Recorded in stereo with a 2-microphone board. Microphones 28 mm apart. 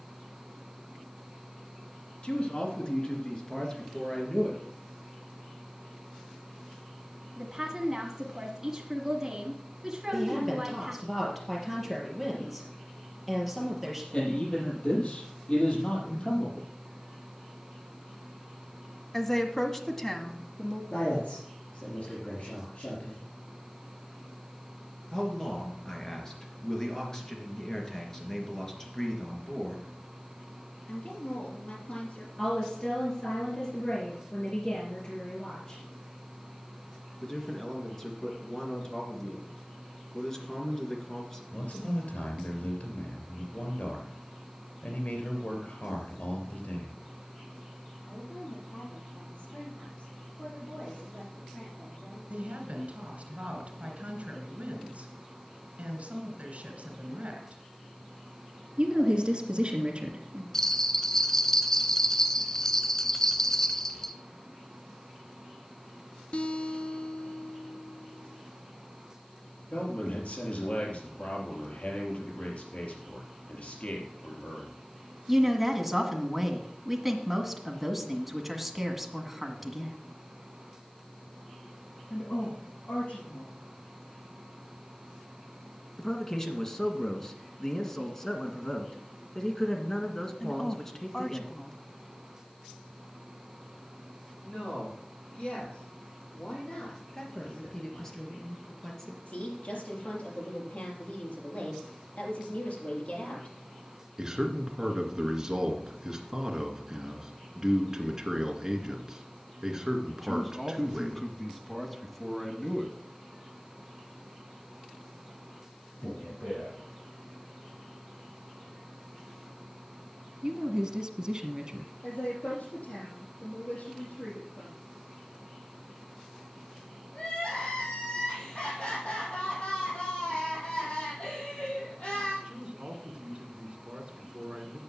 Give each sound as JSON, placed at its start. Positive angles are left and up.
{"t": 2.2, "sound": "a man speaking", "side_deg": 50, "distance_m": 2.5}
{"t": 7.4, "sound": "a woman speaking", "side_deg": -20, "distance_m": 1.5}
{"t": 10.1, "sound": "a woman speaking", "side_deg": 5, "distance_m": 4.5}
{"t": 14.1, "sound": "a man speaking", "side_deg": 50, "distance_m": 7.0}
{"t": 19.1, "sound": "a woman speaking", "side_deg": 15, "distance_m": 1.3}
{"t": 20.9, "sound": "a man speaking", "side_deg": 60, "distance_m": 4.0}
{"t": 25.1, "sound": "a man speaking", "side_deg": 25, "distance_m": 3.5}
{"t": 30.9, "sound": "a woman speaking", "side_deg": 60, "distance_m": 3.5}
{"t": 32.4, "sound": "a woman speaking", "side_deg": 35, "distance_m": 4.0}
{"t": 37.2, "sound": "a man speaking", "side_deg": 25, "distance_m": 3.0}
{"t": 41.5, "sound": "a man speaking", "side_deg": 70, "distance_m": 3.5}
{"t": 48.0, "sound": "a woman speaking", "side_deg": 70, "distance_m": 6.5}
{"t": 52.3, "sound": "a woman speaking", "side_deg": -55, "distance_m": 3.0}
{"t": 58.8, "sound": "a woman speaking", "side_deg": -35, "distance_m": 2.5}
{"t": 60.5, "sound": "a bell", "side_deg": 15, "distance_m": 0.8}
{"t": 66.3, "sound": "a guitar", "side_deg": 50, "distance_m": 0.9}
{"t": 69.7, "sound": "a man speaking", "side_deg": 60, "distance_m": 4.0}
{"t": 75.3, "sound": "a woman speaking", "side_deg": -5, "distance_m": 1.7}
{"t": 82.1, "sound": "a woman speaking", "side_deg": 65, "distance_m": 8.0}
{"t": 86.0, "sound": "a man speaking", "side_deg": 20, "distance_m": 1.7}
{"t": 90.4, "sound": "a woman speaking", "side_deg": 15, "distance_m": 1.0}
{"t": 94.4, "sound": "a man speaking", "side_deg": 55, "distance_m": 7.5}
{"t": 97.1, "sound": "a woman speaking", "side_deg": 25, "distance_m": 3.0}
{"t": 99.3, "sound": "a woman speaking", "side_deg": 60, "distance_m": 4.0}
{"t": 104.2, "sound": "a man speaking", "side_deg": -15, "distance_m": 2.0}
{"t": 110.2, "sound": "a man speaking", "side_deg": 5, "distance_m": 1.7}
{"t": 116.0, "sound": "a man speaking", "side_deg": 75, "distance_m": 5.5}
{"t": 120.4, "sound": "a woman speaking", "side_deg": -30, "distance_m": 1.3}
{"t": 122.0, "sound": "a woman speaking", "side_deg": 70, "distance_m": 6.5}
{"t": 127.1, "sound": "crying", "side_deg": 55, "distance_m": 4.5}
{"t": 132.4, "sound": "a man speaking", "side_deg": -45, "distance_m": 2.0}